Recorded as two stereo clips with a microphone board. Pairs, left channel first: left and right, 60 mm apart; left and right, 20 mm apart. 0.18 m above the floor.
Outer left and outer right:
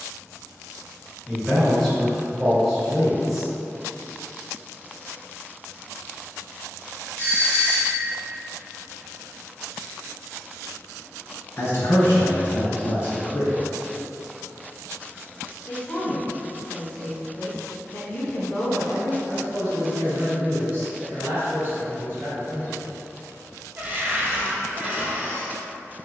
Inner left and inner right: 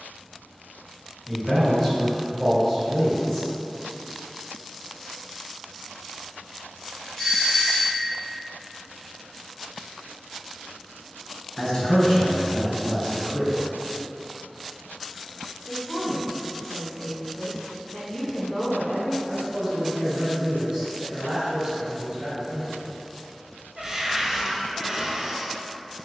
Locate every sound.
1.3 s a man speaking: 5° left (ahead or behind), 1.9 m
7.2 s a doorbell: 20° left (ahead or behind), 1.4 m
11.6 s a man speaking: 45° left (ahead or behind), 1.6 m
15.7 s a woman speaking: 25° left (ahead or behind), 1.0 m
19.3 s a man speaking: 35° right (ahead or behind), 1.8 m
23.8 s a cupboard door: 30° right (ahead or behind), 1.0 m